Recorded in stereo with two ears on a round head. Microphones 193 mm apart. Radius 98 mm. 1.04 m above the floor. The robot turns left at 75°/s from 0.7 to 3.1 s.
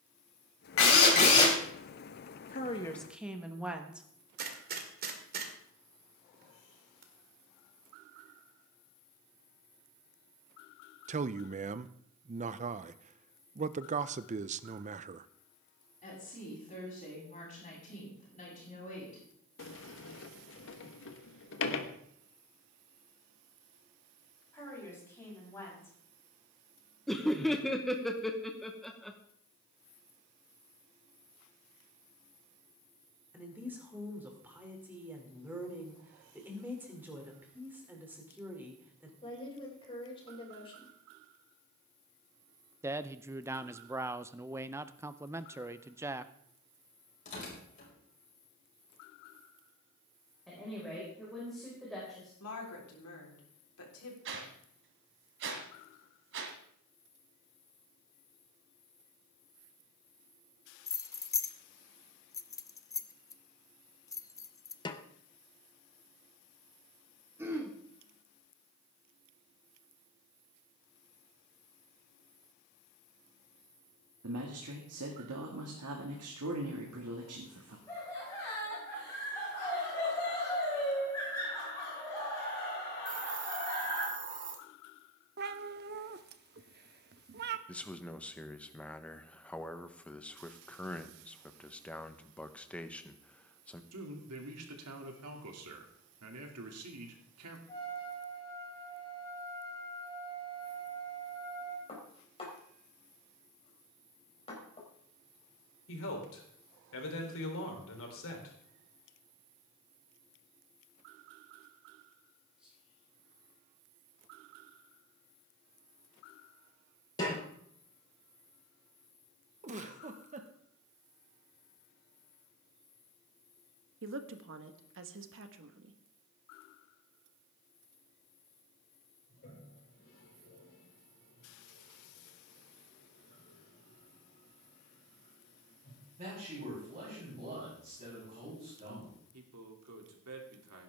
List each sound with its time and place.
0.8 s a drill: 65° left, 4 m; by 1.6 s 10° left, 4 m
2.5 s a woman speaking: 40° left, 1.1 m; by 4.1 s 5° right, 1.1 m
4.4 s a gunshot: 50° right (ahead or behind), 1.9 m
11.1 s a man speaking: 35° right (ahead or behind), 0.5 m
16.0 s a woman speaking: 30° left (ahead or behind), 7.5 m
19.6 s a sliding door: 65° left (ahead or behind), 1.3 m
24.5 s a woman speaking: 10° left (ahead or behind), 8.5 m
27.1 s laughter: centre (ahead or behind), 0.9 m
33.3 s a woman speaking: 10° right (ahead or behind), 3 m
39.2 s a woman speaking: 25° left (ahead or behind), 5 m
42.8 s a man speaking: 10° right (ahead or behind), 0.5 m
47.2 s tearing paper: 35° left (ahead or behind), 5.5 m
50.5 s a woman speaking: centre (ahead or behind), 5 m
52.4 s a woman speaking: 80° left, 4 m
54.2 s a whoosh: 60° right (ahead or behind), 2 m
60.9 s keys jangling: 15° left (ahead or behind), 0.6 m
64.8 s a snare drum: 20° left (ahead or behind), 0.7 m
67.4 s throat clearing: 10° right (ahead or behind), 1.9 m
74.2 s a man speaking: 80° right, 2.0 m
77.9 s laughter: 15° left (ahead or behind), 5.5 m
83.0 s a hiss: 40° right (ahead or behind), 2 m
85.4 s a cat meowing: 50° right (ahead or behind), 0.7 m
87.7 s a man speaking: 5° left (ahead or behind), 0.9 m
93.9 s a man speaking: 85° right, 2.5 m
97.7 s a trumpet: 15° left (ahead or behind), 6.5 m
101.9 s dishes clattering: 25° left (ahead or behind), 3.5 m
105.9 s a man speaking: 70° left (ahead or behind), 3.5 m
112.6 s whispering: 5° right (ahead or behind), 7 m
117.2 s a snare drum: 20° left (ahead or behind), 8.5 m
119.6 s a giggle: 35° right (ahead or behind), 1.2 m
124.0 s a woman speaking: 65° right (ahead or behind), 1.3 m
129.3 s a toilet flushing: 45° left (ahead or behind), 6 m
136.2 s a man speaking: 35° right (ahead or behind), 8 m
139.3 s a man speaking: 80° right, 2.5 m